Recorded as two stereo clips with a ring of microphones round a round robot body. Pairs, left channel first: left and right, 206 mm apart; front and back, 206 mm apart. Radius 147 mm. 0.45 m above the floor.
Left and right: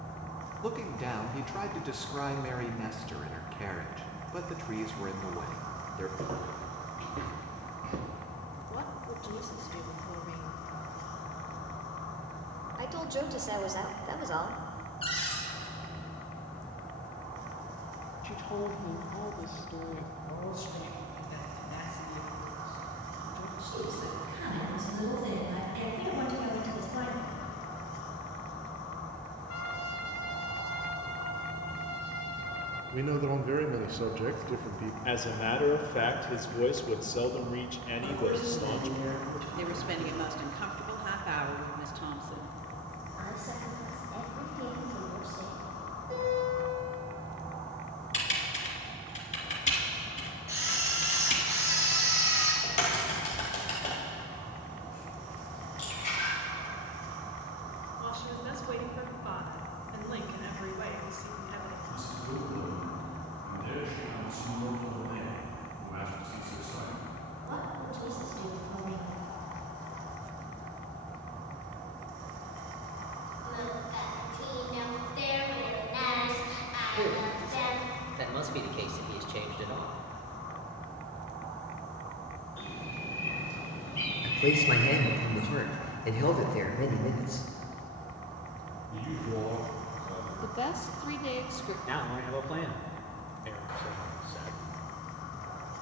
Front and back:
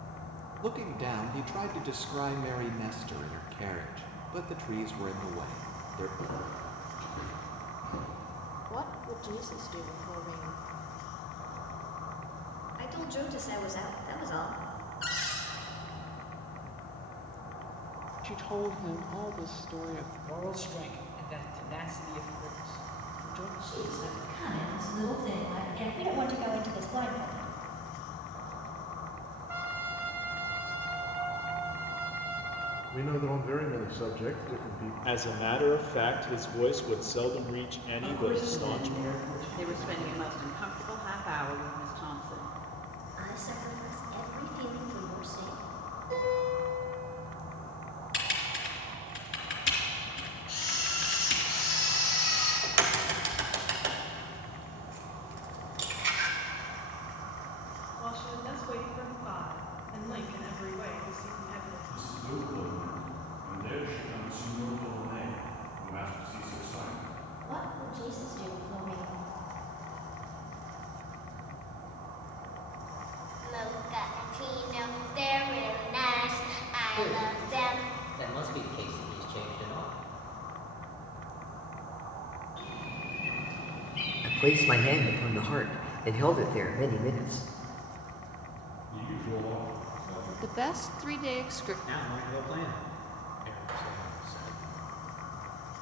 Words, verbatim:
Looking down, he tried to descry Mary Nestor in her carriage, but the trees were in the way. There... What would Jesus do before raining? I told Joe to say I was out, that was all. She told him all the story of moral strength and that tenacity of purpose. Joe she was so kind of this little thing. I, I think I want to go into this garden with her. We know that on very many subjects, different people... As a matter of fact, his voice would seldom reach any but a staunch parent. They were spending a most uncomfortable half hour with Miss Thompson. I sacrifice every feeling for your sake. While she was thus waiting for her father, and Link in every way was seeking evidence... Missus Oaklawn, and there she found Signor Tolomei, who asked to see Sir Simon. What would Jesus do before raining? Mochaccino, they're really nice. I really? love them. That must be the case if he has changed at all. I placed my hand upon the heart and held it there many minutes. The best three-day excursion. Now I have a plan, Eric said sadly.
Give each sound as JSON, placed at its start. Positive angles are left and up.
{"t": 0.6, "sound": "a man speaking", "azimuth_deg": 180, "distance_m": 0.7}
{"t": 6.2, "sound": "footsteps", "azimuth_deg": -30, "distance_m": 3.5}
{"t": 8.7, "sound": "a woman speaking", "azimuth_deg": 70, "distance_m": 1.3}
{"t": 12.8, "sound": "a woman speaking", "azimuth_deg": -20, "distance_m": 1.4}
{"t": 15.0, "sound": "a cupboard door", "azimuth_deg": 25, "distance_m": 3.5}
{"t": 18.2, "sound": "a woman speaking", "azimuth_deg": 85, "distance_m": 0.8}
{"t": 20.2, "sound": "a man speaking", "azimuth_deg": 90, "distance_m": 2.0}
{"t": 23.6, "sound": "a woman speaking", "azimuth_deg": -100, "distance_m": 6.0}
{"t": 26.0, "sound": "a woman speaking", "azimuth_deg": 115, "distance_m": 3.0}
{"t": 29.5, "sound": "a trumpet", "azimuth_deg": 100, "distance_m": 1.2}
{"t": 32.9, "sound": "a man speaking", "azimuth_deg": -75, "distance_m": 0.9}
{"t": 35.0, "sound": "a man speaking", "azimuth_deg": 50, "distance_m": 1.1}
{"t": 38.0, "sound": "a woman speaking", "azimuth_deg": -100, "distance_m": 4.0}
{"t": 39.6, "sound": "a woman speaking", "azimuth_deg": -105, "distance_m": 0.9}
{"t": 43.2, "sound": "a woman speaking", "azimuth_deg": -165, "distance_m": 1.9}
{"t": 46.1, "sound": "a guitar", "azimuth_deg": -150, "distance_m": 3.0}
{"t": 48.1, "sound": "typing on a keyboard", "azimuth_deg": 30, "distance_m": 3.0}
{"t": 50.5, "sound": "a camera shutter", "azimuth_deg": -15, "distance_m": 4.5}
{"t": 52.6, "sound": "a crack", "azimuth_deg": 155, "distance_m": 1.9}
{"t": 58.0, "sound": "a woman speaking", "azimuth_deg": -90, "distance_m": 1.7}
{"t": 61.9, "sound": "a man speaking", "azimuth_deg": -120, "distance_m": 5.5}
{"t": 67.5, "sound": "a woman speaking", "azimuth_deg": -110, "distance_m": 4.5}
{"t": 73.4, "sound": "singing", "azimuth_deg": 95, "distance_m": 2.5}
{"t": 76.9, "sound": "a man speaking", "azimuth_deg": -65, "distance_m": 1.7}
{"t": 82.6, "sound": "a bird", "azimuth_deg": 15, "distance_m": 5.5}
{"t": 84.2, "sound": "a man speaking", "azimuth_deg": 80, "distance_m": 1.5}
{"t": 88.9, "sound": "a man speaking", "azimuth_deg": -40, "distance_m": 4.5}
{"t": 90.4, "sound": "a woman speaking", "azimuth_deg": 90, "distance_m": 0.7}
{"t": 91.8, "sound": "a man speaking", "azimuth_deg": 10, "distance_m": 1.4}
{"t": 93.7, "sound": "a gunshot", "azimuth_deg": 165, "distance_m": 3.0}